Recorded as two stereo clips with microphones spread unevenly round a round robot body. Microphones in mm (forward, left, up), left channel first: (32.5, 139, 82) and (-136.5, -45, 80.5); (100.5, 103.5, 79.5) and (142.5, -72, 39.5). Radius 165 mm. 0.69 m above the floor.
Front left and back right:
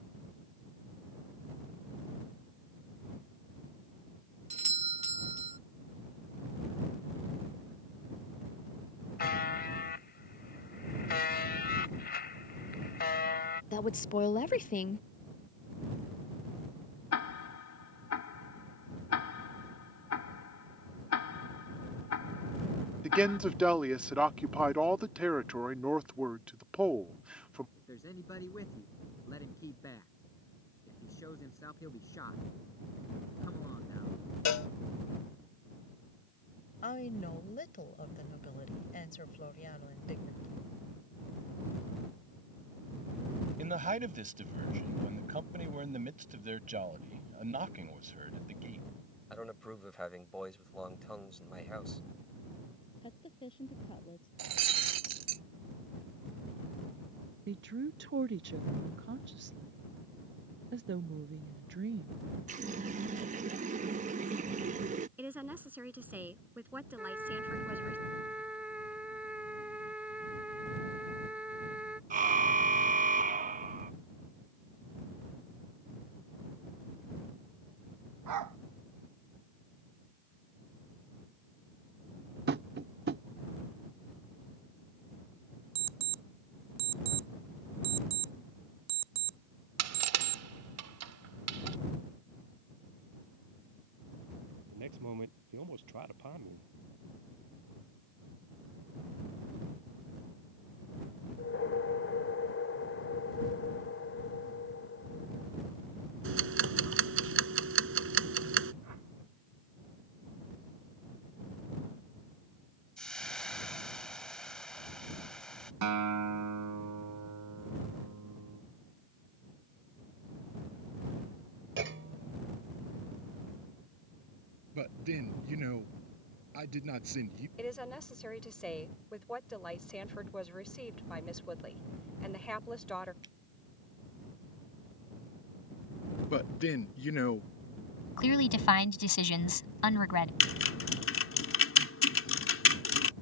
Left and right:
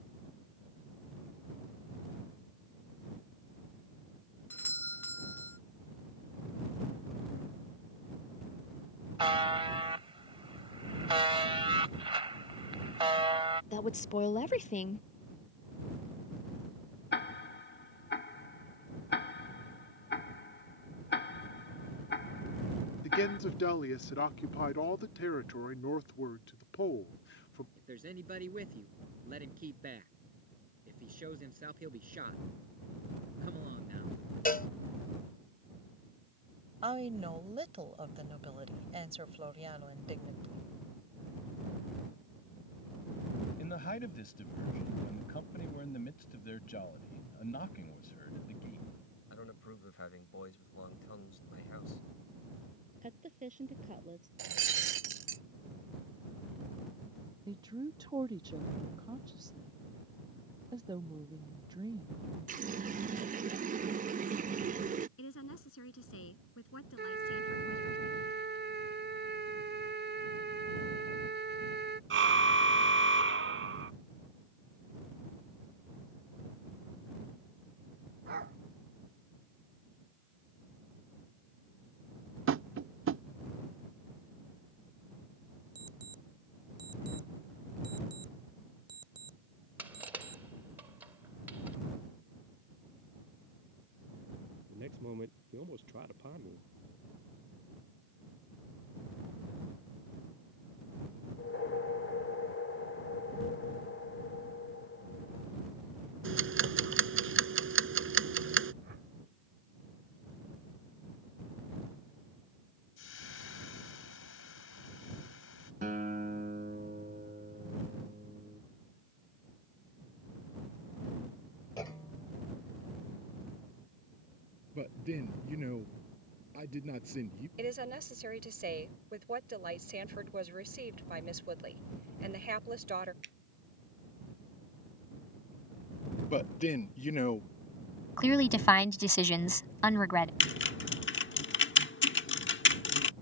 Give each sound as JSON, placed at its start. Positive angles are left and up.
{"t": 4.5, "sound": "a doorbell", "azimuth_deg": -160}
{"t": 9.2, "sound": "a buzzer", "azimuth_deg": -15}
{"t": 13.7, "sound": "a woman speaking", "azimuth_deg": 65}
{"t": 17.1, "sound": "ticking", "azimuth_deg": 70}
{"t": 23.0, "sound": "a man speaking", "azimuth_deg": 140}
{"t": 27.8, "sound": "a man speaking", "azimuth_deg": -35}
{"t": 34.5, "sound": "a cowbell", "azimuth_deg": 55}
{"t": 36.8, "sound": "a woman speaking", "azimuth_deg": -20}
{"t": 43.6, "sound": "a man speaking", "azimuth_deg": 165}
{"t": 49.3, "sound": "a man speaking", "azimuth_deg": 135}
{"t": 53.0, "sound": "a woman speaking", "azimuth_deg": -30}
{"t": 54.4, "sound": "breaking glass", "azimuth_deg": -95}
{"t": 57.5, "sound": "a woman speaking", "azimuth_deg": -115}
{"t": 62.5, "sound": "a running tap", "azimuth_deg": -75}
{"t": 65.2, "sound": "a woman speaking", "azimuth_deg": 145}
{"t": 67.0, "sound": "a trumpet", "azimuth_deg": -45}
{"t": 72.1, "sound": "a car horn", "azimuth_deg": -65}
{"t": 78.3, "sound": "a dog barking", "azimuth_deg": -130}
{"t": 82.5, "sound": "tapping", "azimuth_deg": -75}
{"t": 85.8, "sound": "an alarm clock", "azimuth_deg": -150}
{"t": 89.8, "sound": "crushing", "azimuth_deg": -160}
{"t": 94.7, "sound": "a man speaking", "azimuth_deg": -120}
{"t": 101.4, "sound": "a whoosh", "azimuth_deg": 90}
{"t": 106.2, "sound": "ticking", "azimuth_deg": -85}
{"t": 108.8, "sound": "a whoosh", "azimuth_deg": -120}
{"t": 113.0, "sound": "frying", "azimuth_deg": 135}
{"t": 115.8, "sound": "a guitar", "azimuth_deg": -150}
{"t": 121.8, "sound": "a clunk", "azimuth_deg": -175}
{"t": 124.7, "sound": "a man speaking", "azimuth_deg": -140}
{"t": 127.6, "sound": "a woman speaking", "azimuth_deg": -40}
{"t": 133.2, "sound": "a finger snap", "azimuth_deg": -55}
{"t": 136.3, "sound": "a man speaking", "azimuth_deg": 50}
{"t": 138.2, "sound": "a woman speaking", "azimuth_deg": 30}
{"t": 140.4, "sound": "typing on a keyboard", "azimuth_deg": 85}